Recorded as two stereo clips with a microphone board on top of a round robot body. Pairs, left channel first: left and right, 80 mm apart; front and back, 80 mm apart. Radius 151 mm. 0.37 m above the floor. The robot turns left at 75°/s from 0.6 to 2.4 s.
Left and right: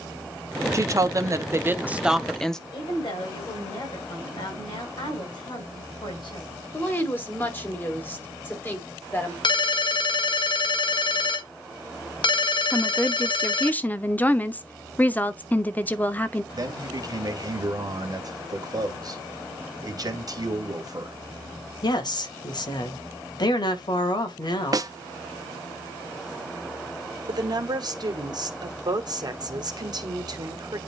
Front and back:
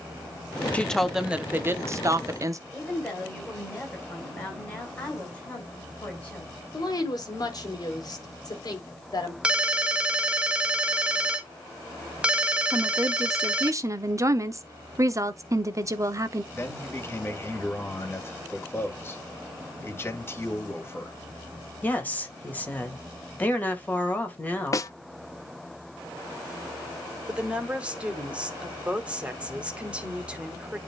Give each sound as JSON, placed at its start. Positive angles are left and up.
{"t": 0.7, "sound": "a woman speaking", "azimuth_deg": -65, "distance_m": 1.1}
{"t": 2.7, "sound": "a woman speaking", "azimuth_deg": 70, "distance_m": 5.0}
{"t": 6.7, "sound": "a woman speaking", "azimuth_deg": 30, "distance_m": 3.0}
{"t": 9.4, "sound": "a ringtone", "azimuth_deg": 100, "distance_m": 1.1}
{"t": 12.7, "sound": "a woman speaking", "azimuth_deg": 150, "distance_m": 1.0}
{"t": 16.5, "sound": "a man speaking", "azimuth_deg": -60, "distance_m": 2.5}
{"t": 21.8, "sound": "a woman speaking", "azimuth_deg": 70, "distance_m": 2.0}
{"t": 24.7, "sound": "a snare drum", "azimuth_deg": -50, "distance_m": 0.7}
{"t": 27.3, "sound": "a woman speaking", "azimuth_deg": -105, "distance_m": 2.0}